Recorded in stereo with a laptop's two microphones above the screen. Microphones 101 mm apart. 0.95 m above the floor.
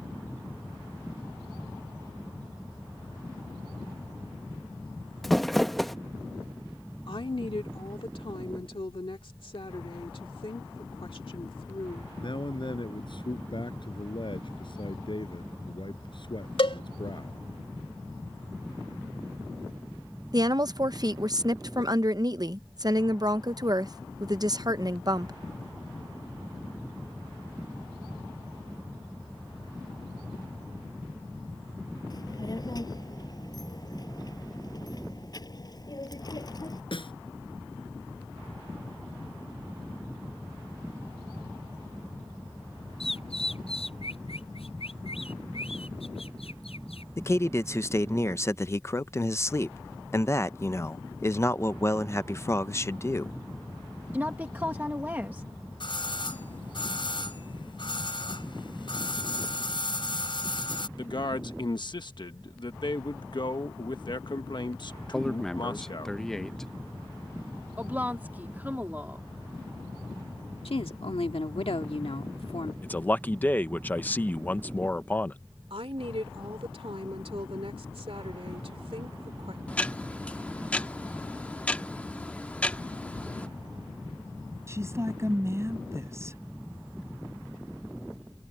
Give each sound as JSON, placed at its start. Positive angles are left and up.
{"t": 5.2, "sound": "crumpling", "side_deg": 0}
{"t": 7.1, "sound": "a woman speaking", "side_deg": 65}
{"t": 12.2, "sound": "a man speaking", "side_deg": 55}
{"t": 16.6, "sound": "a cowbell", "side_deg": 70}
{"t": 20.3, "sound": "a woman speaking", "side_deg": -45}
{"t": 32.1, "sound": "a child speaking", "side_deg": 40}
{"t": 36.9, "sound": "a snare drum", "side_deg": 60}
{"t": 43.0, "sound": "a bird", "side_deg": 80}
{"t": 47.2, "sound": "a man speaking", "side_deg": 30}
{"t": 54.1, "sound": "a woman speaking", "side_deg": -20}
{"t": 55.8, "sound": "a doorbell", "side_deg": 55}
{"t": 61.0, "sound": "a man speaking", "side_deg": 50}
{"t": 65.1, "sound": "a man speaking", "side_deg": 5}
{"t": 67.8, "sound": "a woman speaking", "side_deg": -20}
{"t": 70.7, "sound": "a woman speaking", "side_deg": 80}
{"t": 72.8, "sound": "a man speaking", "side_deg": 15}
{"t": 75.7, "sound": "a woman speaking", "side_deg": -80}
{"t": 79.7, "sound": "ticking", "side_deg": 15}
{"t": 84.7, "sound": "a woman speaking", "side_deg": -30}